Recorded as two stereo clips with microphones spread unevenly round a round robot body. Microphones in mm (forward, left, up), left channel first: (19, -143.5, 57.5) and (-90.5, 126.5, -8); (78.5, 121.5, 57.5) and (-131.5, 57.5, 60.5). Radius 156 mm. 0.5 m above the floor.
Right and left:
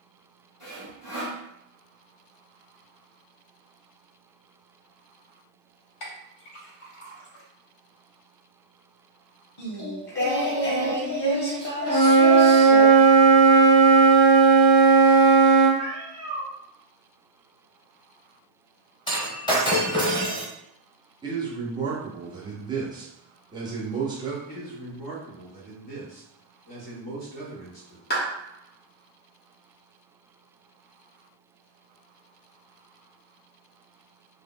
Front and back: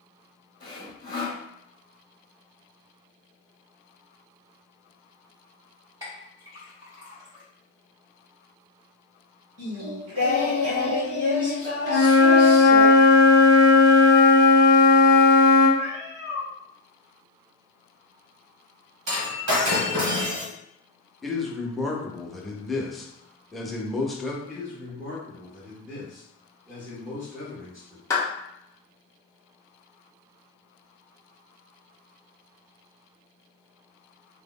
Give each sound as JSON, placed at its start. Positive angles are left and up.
{"t": 0.6, "sound": "sawing", "azimuth_deg": -50, "distance_m": 1.2}
{"t": 6.0, "sound": "a clink", "azimuth_deg": -90, "distance_m": 1.8}
{"t": 9.6, "sound": "singing", "azimuth_deg": -120, "distance_m": 0.6}
{"t": 11.9, "sound": "a flute", "azimuth_deg": 15, "distance_m": 0.8}
{"t": 15.8, "sound": "a cat meowing", "azimuth_deg": -20, "distance_m": 1.1}
{"t": 19.1, "sound": "breaking glass", "azimuth_deg": -145, "distance_m": 0.8}
{"t": 21.2, "sound": "a man speaking", "azimuth_deg": 105, "distance_m": 0.7}
{"t": 24.5, "sound": "a man speaking", "azimuth_deg": -75, "distance_m": 1.4}
{"t": 28.1, "sound": "a clap", "azimuth_deg": -35, "distance_m": 0.7}